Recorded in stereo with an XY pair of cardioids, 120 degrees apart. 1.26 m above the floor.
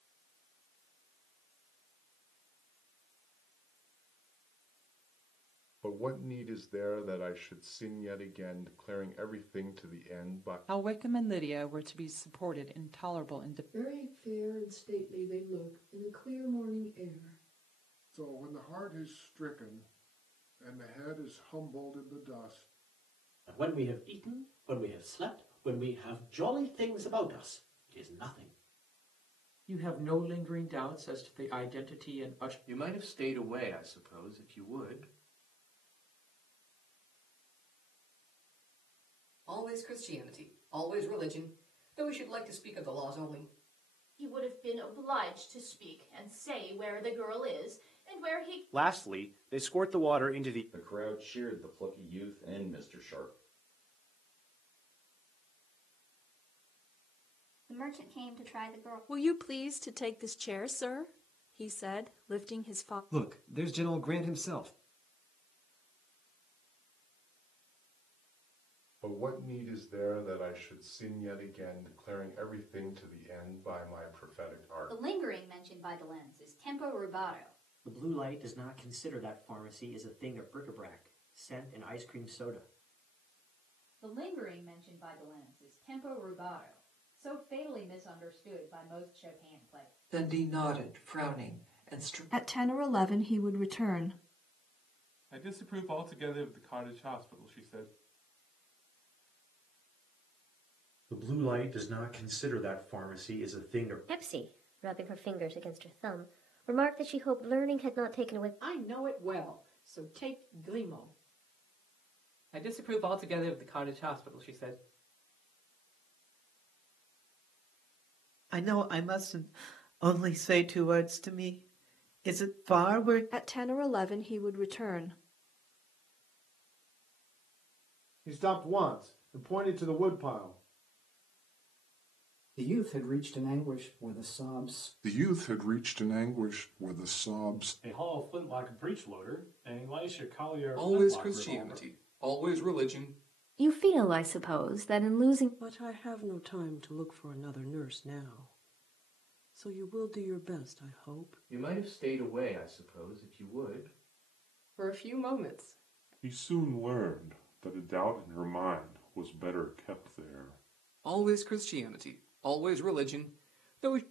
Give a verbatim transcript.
But what need is there that I should sin yet again, declaring everything to the end? But how Wickham and Lydia were to be supported in tolerable and very fair and stately they looked in the clear morning air. So when the heart is stricken, and the head is humbled in the dust, and when we have eaten, when we have slept, when we have jolly things about us, it is nothing. You have no lingering doubts as to the identity and utter... You might have stayed away, I suppose, if you would. Always Christianity, always religion, though we should like to speak of the laws only. He would have been obliged to speak and say where the girl is, and where he... Lastly, they squirt the water into the... The crowd cheered the plucky youth and Mister Sharp. The merchant came to try the girl. Will you please to take this chair, sir? He said, lifting his fa... Look, there's General Grant himself. But what need is there that I should sin yet again, declaring everything to the end by my prophetic art? The lingering mentioned by the lens is tempo rubato. The blue light does not consider that pharmacy as a thing of bric-a-brac, scent, and ice cream soda. The lingering mentioned by the lens is tempo rubato, so fatally misunderstood by most Chopin players. Dundee nodded, frowning, and... At ten or eleven he would return. I disapprove altogether of the cottage hospital, she said. The blue light does not consider that pharmacy as a thing of... Pepsi, rubbing her fingers against her thumb, remarked that she hoped learning had not taken away... I know it well, so take Glimo. I disapprove altogether of the cottage hospital, she said. I know I mustn't only say two words to me. Is it far where... At ten or eleven he would return. He stopped once and pointed to the woodpile. The youth had reached an anguish where the sobs... The youth had reached an anguish where the sobs... A hollow flintlock breech loader, and Elisha Collier... Always Christianity, revolver. Always religion. You feel, I suppose, that in losing... But I have no time to look for another nurse now. So you will do your best, I hope. You might have stayed away, I suppose, if you would. For a few moments. He soon learned that a doubt in her mind was better kept there. Always Christianity. Always religion, though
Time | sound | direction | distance
5.8 | a man speaking | 15° right | 0.9 m
10.7 | a woman speaking | 25° right | 0.6 m
13.7 | a woman speaking | 35° right | 4.5 m
18.1 | a man speaking | 20° right | 2 m
23.5 | a man speaking | 70° right | 3.5 m
29.7 | a woman speaking | 25° right | 2 m
32.7 | a man speaking | 55° right | 1.9 m
39.5 | a man speaking | 40° right | 5 m
44.2 | a woman speaking | 60° right | 3.5 m
48.7 | a man speaking | 20° right | 0.6 m
50.7 | a man speaking | 35° right | 1.8 m
57.7 | a woman speaking | 30° right | 2.5 m
59.1 | a woman speaking | 20° left | 0.5 m
63.1 | a man speaking | 5° right | 1.2 m
69.0 | a man speaking | 50° right | 3.5 m
74.9 | a woman speaking | 55° right | 3.5 m
77.8 | a man speaking | 30° right | 2.5 m
84.0 | a woman speaking | 35° right | 2.5 m
90.1 | a woman speaking | 50° right | 2.5 m
92.3 | a woman speaking | 5° right | 1.1 m
95.3 | a man speaking | 25° right | 1.8 m
101.1 | a man speaking | 35° right | 4 m
104.1 | a woman speaking | 55° right | 0.8 m
108.6 | a woman speaking | 60° right | 2.5 m
112.5 | a man speaking | 50° right | 1.4 m
118.5 | a man speaking | 50° right | 0.7 m
123.3 | a woman speaking | 10° left | 0.6 m
128.3 | a man speaking | 35° right | 1.1 m
132.6 | a man speaking | 30° right | 5 m
135.0 | a man speaking | 45° right | 1.0 m
137.8 | a man speaking | 40° right | 3.5 m
140.8 | a man speaking | 35° right | 1.7 m
143.6 | a woman speaking | 35° right | 0.7 m
145.6 | a woman speaking | 15° right | 0.6 m
151.5 | a man speaking | 40° right | 2.0 m
154.8 | a woman speaking | 40° right | 1.1 m
156.2 | a man speaking | 50° right | 0.9 m
161.1 | a man speaking | 60° right | 0.8 m